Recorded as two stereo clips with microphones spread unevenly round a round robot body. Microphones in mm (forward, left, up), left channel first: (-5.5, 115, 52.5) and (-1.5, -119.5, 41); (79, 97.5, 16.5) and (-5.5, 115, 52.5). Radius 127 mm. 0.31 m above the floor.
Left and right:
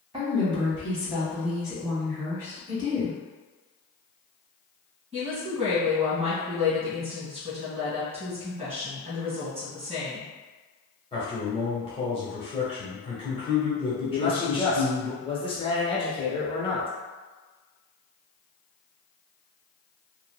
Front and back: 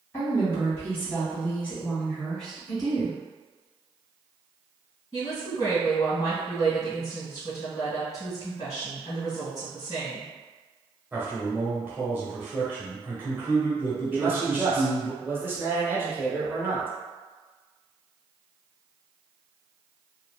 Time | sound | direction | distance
0.1 | a woman speaking | 30° right | 1.9 m
5.1 | a woman speaking | 25° right | 1.9 m
11.1 | a man speaking | 70° left | 1.2 m
14.1 | a man speaking | 75° left | 0.9 m